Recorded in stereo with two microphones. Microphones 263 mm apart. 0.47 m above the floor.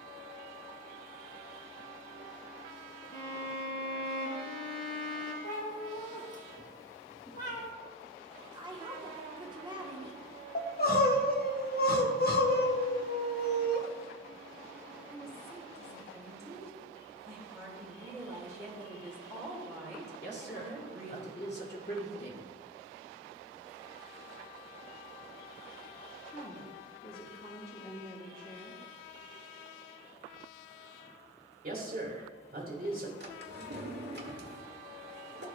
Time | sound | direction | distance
3.1 | a violin | 40° left (ahead or behind) | 1.6 m
5.4 | a cat meowing | 30° left (ahead or behind) | 1.8 m
8.6 | a woman speaking | 15° right (ahead or behind) | 1.0 m
10.6 | crying | 35° left (ahead or behind) | 0.8 m
15.1 | a woman speaking | centre (ahead or behind) | 1.6 m
20.2 | a man speaking | 40° left (ahead or behind) | 1.4 m
26.2 | a woman speaking | 45° left (ahead or behind) | 2.5 m
31.6 | a man speaking | 40° right (ahead or behind) | 1.5 m
33.2 | a drawer | 40° right (ahead or behind) | 1.0 m